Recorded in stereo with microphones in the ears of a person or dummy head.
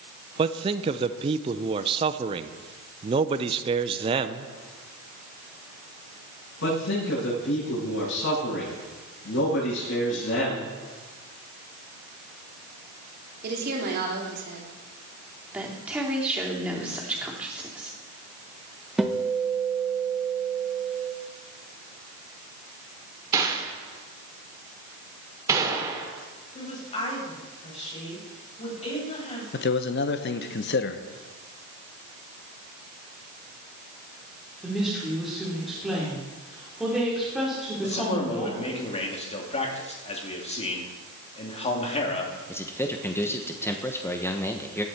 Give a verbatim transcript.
But think of the people who are suffering. Nobody spares them. But think of the people who are suffering. Nobody spares them. It is here, my Otto, he said. But Terry showed no such consciousness. It was Isaac, was she? With Abraham. But there was another thing to consider. The mystery was soon explained, for they expressed to the, the summer mode of making rain is still practiced, as we have seen in Halmahera. Is it fit or conducive to temperance for a young man to hear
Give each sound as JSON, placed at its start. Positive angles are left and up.
{"t": 0.4, "sound": "a man speaking", "side_deg": -30, "distance_m": 0.6}
{"t": 6.6, "sound": "a man speaking", "side_deg": 80, "distance_m": 8.5}
{"t": 13.4, "sound": "a woman speaking", "side_deg": -50, "distance_m": 3.0}
{"t": 15.5, "sound": "a woman speaking", "side_deg": -5, "distance_m": 3.0}
{"t": 19.0, "sound": "a guitar", "side_deg": 0, "distance_m": 1.2}
{"t": 23.3, "sound": "a gunshot", "side_deg": -20, "distance_m": 2.5}
{"t": 26.6, "sound": "a woman speaking", "side_deg": 35, "distance_m": 6.0}
{"t": 29.5, "sound": "a man speaking", "side_deg": 50, "distance_m": 0.9}
{"t": 34.6, "sound": "a woman speaking", "side_deg": 0, "distance_m": 4.0}
{"t": 37.8, "sound": "a man speaking", "side_deg": 35, "distance_m": 2.5}
{"t": 42.5, "sound": "a man speaking", "side_deg": 10, "distance_m": 1.1}